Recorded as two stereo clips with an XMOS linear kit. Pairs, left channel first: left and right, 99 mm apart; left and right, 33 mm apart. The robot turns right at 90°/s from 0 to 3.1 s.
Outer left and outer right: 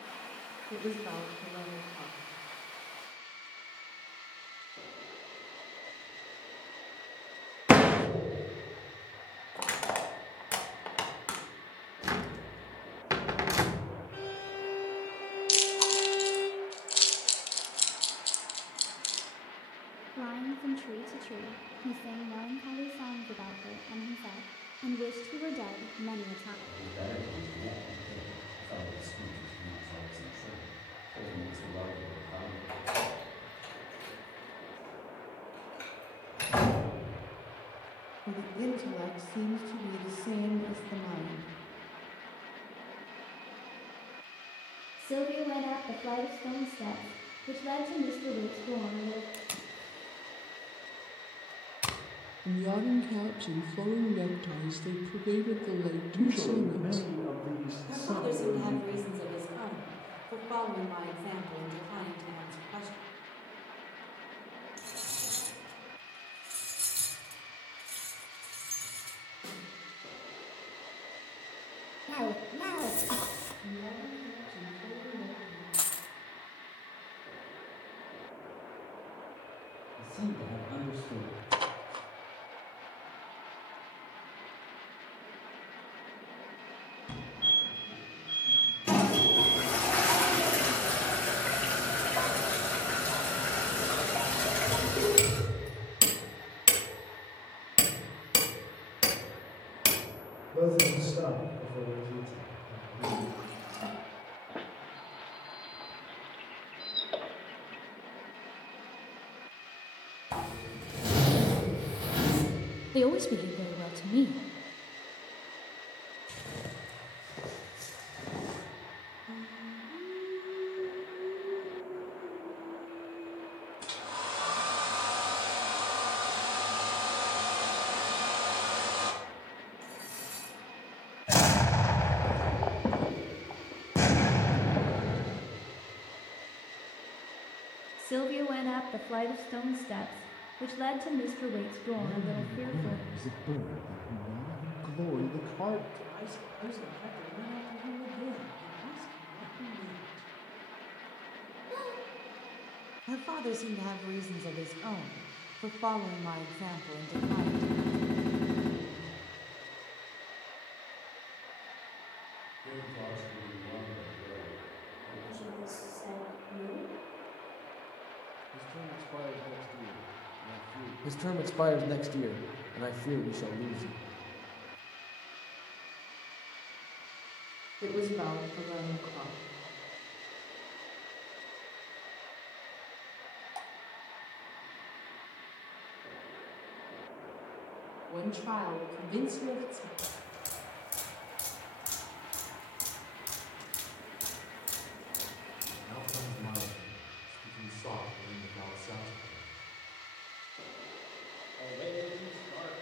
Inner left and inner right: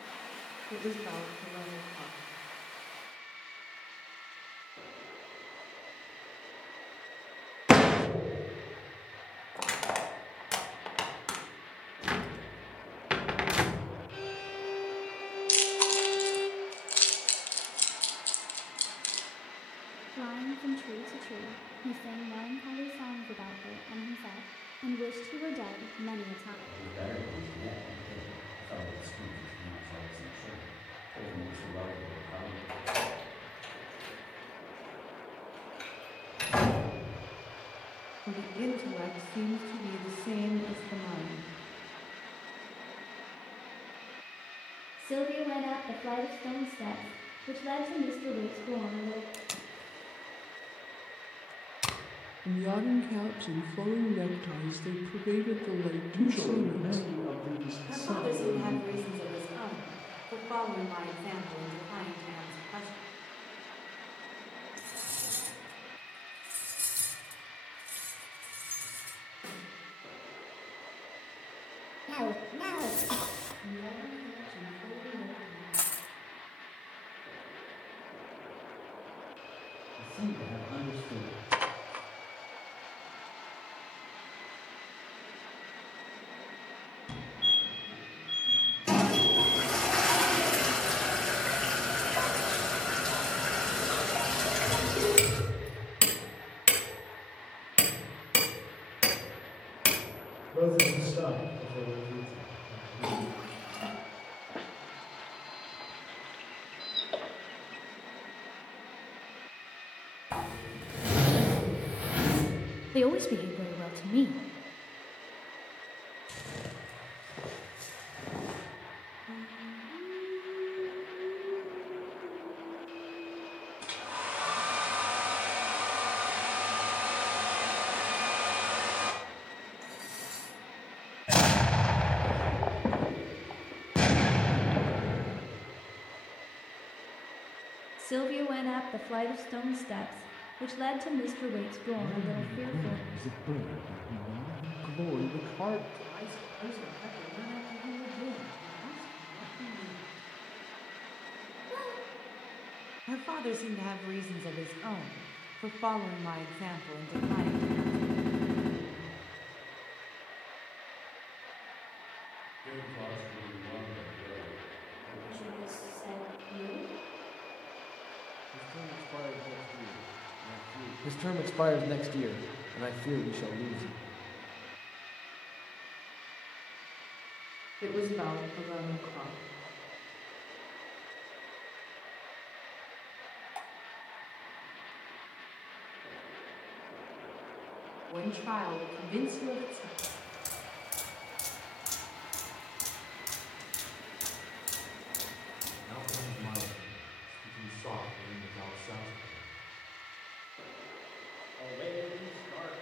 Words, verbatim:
It was bound to run its heart. Flying from tree to tree, he sang melancholy songs about her and himself, and wished he were dead many a time. For the intellect seems to be the same as the mind. Sylvia went up the flight of stone steps, which led to Mister Waite's dorm. On yawning couch and flowing neckties, they pervaded the lake and children. Many of these her father seemed to have reasons of his own for following my example and declining to answer questions. No, no. I seem to have understood. Both of them stop before they do that. They always behave very well to me. Sylvia went up the flight of stone steps, which led to Mister Waite's dorm, a little fearful. Is it bird? Glory, the heart. Her father seemed to have reasons of his own for following my example and declining. His term expires next year, and I fear we shall lose you. It was about eleven o'clock. One trial will convince you of its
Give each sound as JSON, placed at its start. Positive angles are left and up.
{"t": 0.7, "sound": "a woman speaking", "azimuth_deg": -55, "distance_m": 1.3}
{"t": 7.7, "sound": "a door slam", "side_deg": -15, "distance_m": 0.7}
{"t": 9.6, "sound": "crushing", "side_deg": 20, "distance_m": 1.4}
{"t": 12.0, "sound": "a cupboard door", "side_deg": -35, "distance_m": 0.8}
{"t": 14.1, "sound": "a violin", "side_deg": 20, "distance_m": 1.3}
{"t": 15.5, "sound": "chewing", "side_deg": 70, "distance_m": 1.0}
{"t": 20.2, "sound": "a woman speaking", "side_deg": 0, "distance_m": 0.6}
{"t": 26.7, "sound": "a man speaking", "side_deg": -45, "distance_m": 4.5}
{"t": 32.7, "sound": "a door slam", "side_deg": 20, "distance_m": 4.0}
{"t": 38.3, "sound": "a woman speaking", "side_deg": 45, "distance_m": 1.3}
{"t": 45.0, "sound": "a woman speaking", "side_deg": 40, "distance_m": 1.4}
{"t": 49.3, "sound": "tape being pulled", "side_deg": -15, "distance_m": 0.7}
{"t": 52.5, "sound": "a woman speaking", "side_deg": -65, "distance_m": 0.7}
{"t": 56.1, "sound": "a man speaking", "side_deg": -15, "distance_m": 1.0}
{"t": 57.9, "sound": "a woman speaking", "side_deg": -60, "distance_m": 2.0}
{"t": 64.8, "sound": "cutlery clinking", "side_deg": -85, "distance_m": 0.7}
{"t": 69.4, "sound": "a snare drum", "side_deg": -65, "distance_m": 2.0}
{"t": 72.1, "sound": "a cough", "side_deg": 25, "distance_m": 1.1}
{"t": 73.6, "sound": "a woman speaking", "side_deg": -15, "distance_m": 5.0}
{"t": 75.7, "sound": "a dropped coin", "side_deg": 65, "distance_m": 0.6}
{"t": 80.0, "sound": "a man speaking", "side_deg": 55, "distance_m": 1.7}
{"t": 81.5, "sound": "dishes clattering", "side_deg": -55, "distance_m": 0.6}
{"t": 87.1, "sound": "a fire alarm", "side_deg": 15, "distance_m": 1.8}
{"t": 88.9, "sound": "a toilet flushing", "side_deg": 15, "distance_m": 3.0}
{"t": 95.2, "sound": "hammering", "side_deg": 55, "distance_m": 2.0}
{"t": 100.5, "sound": "a man speaking", "side_deg": -70, "distance_m": 2.5}
{"t": 103.0, "sound": "a clink", "side_deg": -35, "distance_m": 1.7}
{"t": 104.5, "sound": "a squeak", "side_deg": -10, "distance_m": 0.6}
{"t": 110.3, "sound": "a zipper", "side_deg": -60, "distance_m": 3.0}
{"t": 112.9, "sound": "a woman speaking", "side_deg": 50, "distance_m": 0.7}
{"t": 116.3, "sound": "footsteps", "side_deg": 10, "distance_m": 1.2}
{"t": 119.3, "sound": "singing", "side_deg": -60, "distance_m": 0.8}
{"t": 123.8, "sound": "a hair dryer", "side_deg": -55, "distance_m": 1.7}
{"t": 129.8, "sound": "cutlery clinking", "side_deg": -20, "distance_m": 3.0}
{"t": 131.3, "sound": "an explosion", "side_deg": 30, "distance_m": 0.7}
{"t": 138.0, "sound": "a woman speaking", "side_deg": 15, "distance_m": 0.7}
{"t": 142.0, "sound": "a man speaking", "side_deg": 50, "distance_m": 0.6}
{"t": 145.9, "sound": "a woman speaking", "side_deg": -55, "distance_m": 2.0}
{"t": 151.7, "sound": "a squeak", "side_deg": -55, "distance_m": 2.5}
{"t": 153.1, "sound": "a woman speaking", "side_deg": -40, "distance_m": 0.6}
{"t": 157.2, "sound": "a gunshot", "side_deg": 20, "distance_m": 1.9}
{"t": 162.6, "sound": "a man speaking", "side_deg": 80, "distance_m": 5.0}
{"t": 165.2, "sound": "a woman speaking", "side_deg": -35, "distance_m": 5.0}
{"t": 168.5, "sound": "a man speaking", "side_deg": -50, "distance_m": 1.0}
{"t": 171.0, "sound": "a man speaking", "side_deg": 40, "distance_m": 0.8}
{"t": 177.8, "sound": "a woman speaking", "side_deg": -50, "distance_m": 1.5}
{"t": 183.6, "sound": "dripping", "side_deg": -45, "distance_m": 0.6}
{"t": 188.1, "sound": "a woman speaking", "side_deg": -55, "distance_m": 1.7}
{"t": 190.0, "sound": "dripping", "side_deg": 15, "distance_m": 2.5}
{"t": 195.9, "sound": "a man speaking", "side_deg": 45, "distance_m": 3.0}
{"t": 201.6, "sound": "a man speaking", "side_deg": 60, "distance_m": 1.5}